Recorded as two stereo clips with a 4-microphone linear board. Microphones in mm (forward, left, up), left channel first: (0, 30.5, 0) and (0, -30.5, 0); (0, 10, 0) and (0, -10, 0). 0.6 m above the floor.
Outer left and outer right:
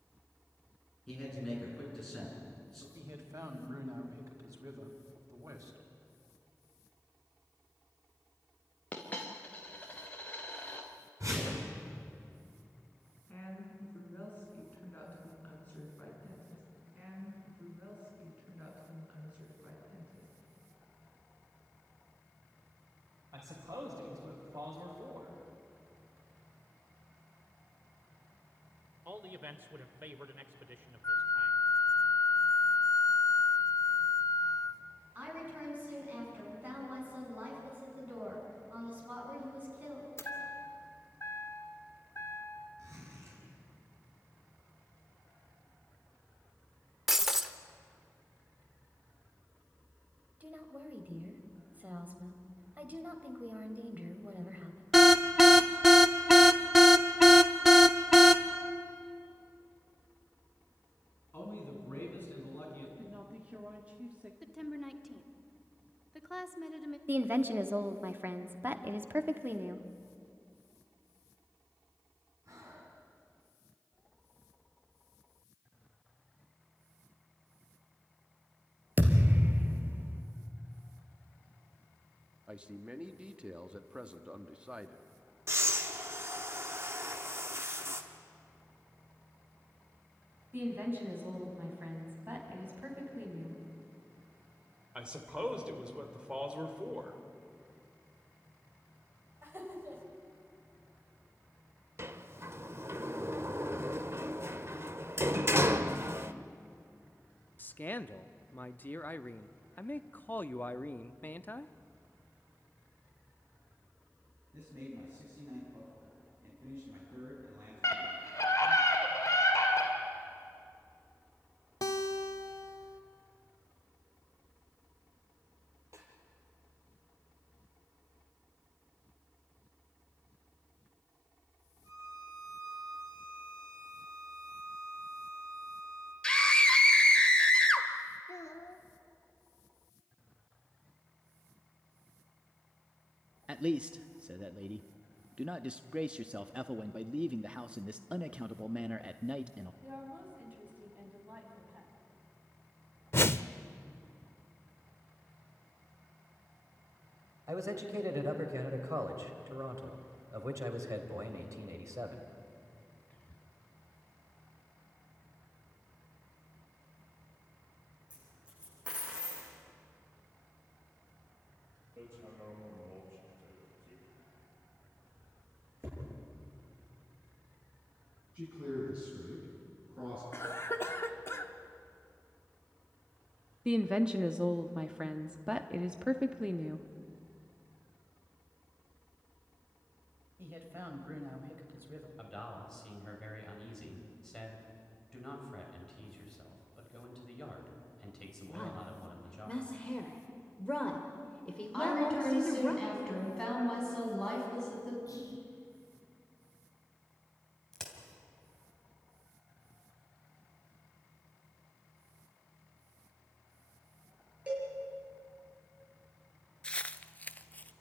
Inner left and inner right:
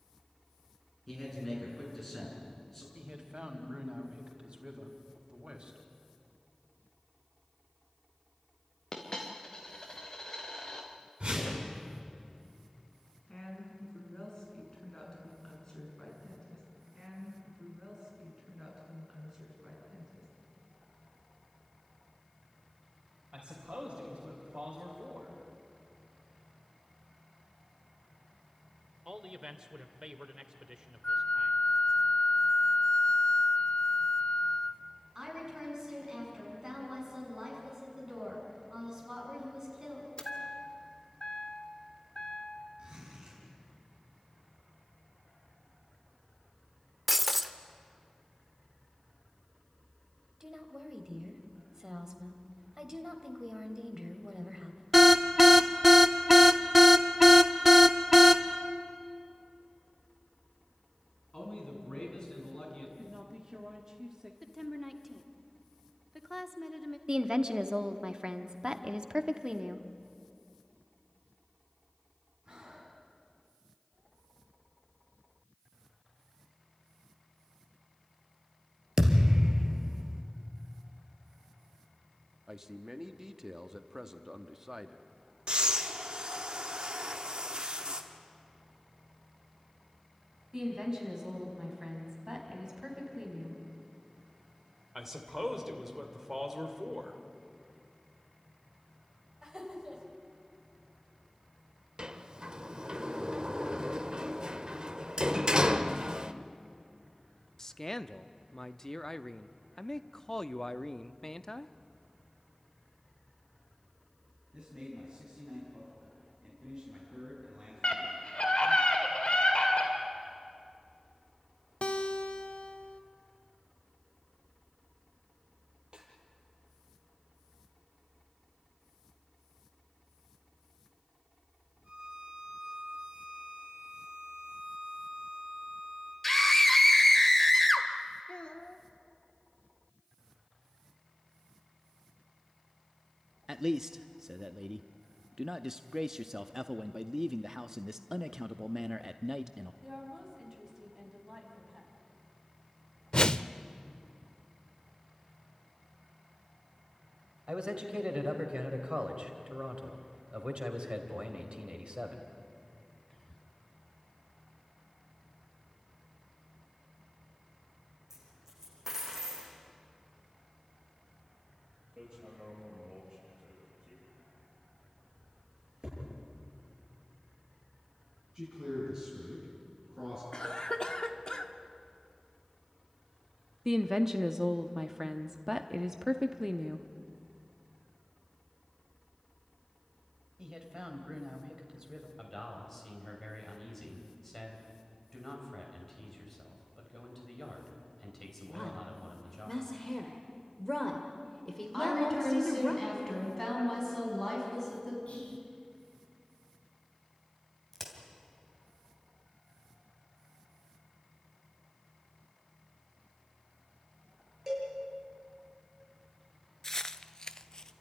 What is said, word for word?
He had to make a quick descent. So he had found Brunar Hecata's river of the west. And Brunellski turned out to be an uncertified dentist. And Brunellski turned out to be an uncertified dentist. I suppose he was with Fosworth Ward. All the events would have favored an expedition of this kind. I returned soon after and found my son lifeless at the door, on the spot where he was killed. Do not worry, dear, said Ozma. I do not think we are in danger, whatever happens. Only the bravest and the luckiest could not be Huron Chief Sec. September nineteenth. The class met at a... The invention is old, my friends, but it is perfectly new. I see many details at present undecided. The invention is old, my friends, but it is perfectly new. I supposed it was what the falls were for. Scandal, my dear Irene. I may call you Irene, mayn't I? This made my sixty-ninth book and finished my third and last At least, said that lady, do not disgrace yourself, Ethelwyn, by leaving the house in this unaccountable manner at night and all. They are most interesting and delightful pets. I was educated at Upper Canada College, Toronto, of which I was head boy in eighteen eighty-seven. She cleared the street, crossed... The invention is old, my friends, but it is perfectly new. He had found Brunar Hecata's river. Abdallah, seeing her very uneasy, said, "Do not fret and tease yourself, but go into the yard and take some oil out of one of the jars." Massa Harry, run! If he I returned soon run. after and found my son lifeless at the...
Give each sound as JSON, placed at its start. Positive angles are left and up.
{"t": 1.1, "sound": "a man speaking", "side_deg": 10, "distance_m": 8.0}
{"t": 2.9, "sound": "a man speaking", "side_deg": -65, "distance_m": 3.5}
{"t": 8.9, "sound": "a dropped coin", "side_deg": 25, "distance_m": 3.5}
{"t": 11.2, "sound": "a whoosh", "side_deg": -55, "distance_m": 7.0}
{"t": 13.3, "sound": "a woman speaking", "side_deg": 25, "distance_m": 6.5}
{"t": 16.9, "sound": "a woman speaking", "side_deg": -25, "distance_m": 8.0}
{"t": 23.3, "sound": "a man speaking", "side_deg": -70, "distance_m": 3.5}
{"t": 29.1, "sound": "a man speaking", "side_deg": -35, "distance_m": 1.6}
{"t": 31.0, "sound": "a flute", "side_deg": 75, "distance_m": 0.5}
{"t": 35.1, "sound": "a woman speaking", "side_deg": -30, "distance_m": 7.0}
{"t": 40.2, "sound": "a chime", "side_deg": 50, "distance_m": 2.0}
{"t": 42.8, "sound": "a zipper", "side_deg": -50, "distance_m": 7.5}
{"t": 47.1, "sound": "breaking glass", "side_deg": -5, "distance_m": 0.9}
{"t": 50.4, "sound": "a woman speaking", "side_deg": -25, "distance_m": 2.5}
{"t": 54.9, "sound": "an alarm", "side_deg": -5, "distance_m": 1.0}
{"t": 61.3, "sound": "a man speaking", "side_deg": 35, "distance_m": 5.0}
{"t": 63.0, "sound": "a woman speaking", "side_deg": -25, "distance_m": 1.4}
{"t": 64.4, "sound": "a woman speaking", "side_deg": -5, "distance_m": 1.6}
{"t": 67.1, "sound": "a woman speaking", "side_deg": -40, "distance_m": 1.2}
{"t": 72.5, "sound": "breathing", "side_deg": -55, "distance_m": 4.0}
{"t": 79.0, "sound": "a thud", "side_deg": -35, "distance_m": 1.9}
{"t": 82.5, "sound": "a man speaking", "side_deg": -20, "distance_m": 1.0}
{"t": 85.5, "sound": "breathing", "side_deg": -50, "distance_m": 1.5}
{"t": 90.5, "sound": "a woman speaking", "side_deg": -35, "distance_m": 4.5}
{"t": 95.0, "sound": "a man speaking", "side_deg": -15, "distance_m": 2.5}
{"t": 99.4, "sound": "laughter", "side_deg": -40, "distance_m": 3.5}
{"t": 102.0, "sound": "a sliding door", "side_deg": -45, "distance_m": 0.8}
{"t": 107.6, "sound": "a man speaking", "side_deg": 30, "distance_m": 0.6}
{"t": 114.5, "sound": "a man speaking", "side_deg": -35, "distance_m": 4.5}
{"t": 117.8, "sound": "a scream", "side_deg": 65, "distance_m": 2.0}
{"t": 121.8, "sound": "a guitar", "side_deg": 70, "distance_m": 0.9}
{"t": 125.9, "sound": "a snare drum", "side_deg": -50, "distance_m": 3.5}
{"t": 131.8, "sound": "a violin", "side_deg": -65, "distance_m": 4.5}
{"t": 136.2, "sound": "a scream", "side_deg": 15, "distance_m": 1.9}
{"t": 138.3, "sound": "a child speaking", "side_deg": 60, "distance_m": 1.3}
{"t": 143.5, "sound": "a man speaking", "side_deg": -20, "distance_m": 0.6}
{"t": 149.8, "sound": "a woman speaking", "side_deg": -30, "distance_m": 4.0}
{"t": 153.1, "sound": "a whoosh", "side_deg": 45, "distance_m": 0.5}
{"t": 157.5, "sound": "a man speaking", "side_deg": -60, "distance_m": 2.5}
{"t": 163.1, "sound": "whispering", "side_deg": 25, "distance_m": 0.6}
{"t": 168.1, "sound": "a dropped coin", "side_deg": -20, "distance_m": 10.0}
{"t": 172.0, "sound": "hammering", "side_deg": -40, "distance_m": 9.5}
{"t": 178.3, "sound": "a man speaking", "side_deg": -20, "distance_m": 9.0}
{"t": 180.3, "sound": "a cough", "side_deg": 45, "distance_m": 1.6}
{"t": 183.7, "sound": "a woman speaking", "side_deg": -15, "distance_m": 0.8}
{"t": 190.4, "sound": "a man speaking", "side_deg": -35, "distance_m": 3.0}
{"t": 192.2, "sound": "a man speaking", "side_deg": 10, "distance_m": 3.5}
{"t": 198.5, "sound": "a woman speaking", "side_deg": 20, "distance_m": 1.7}
{"t": 201.7, "sound": "a woman speaking", "side_deg": 10, "distance_m": 5.5}
{"t": 205.1, "sound": "whispering", "side_deg": 75, "distance_m": 5.0}
{"t": 207.7, "sound": "a crack", "side_deg": 10, "distance_m": 3.0}
{"t": 214.5, "sound": "a cowbell", "side_deg": -20, "distance_m": 6.5}
{"t": 216.6, "sound": "footsteps", "side_deg": 15, "distance_m": 0.6}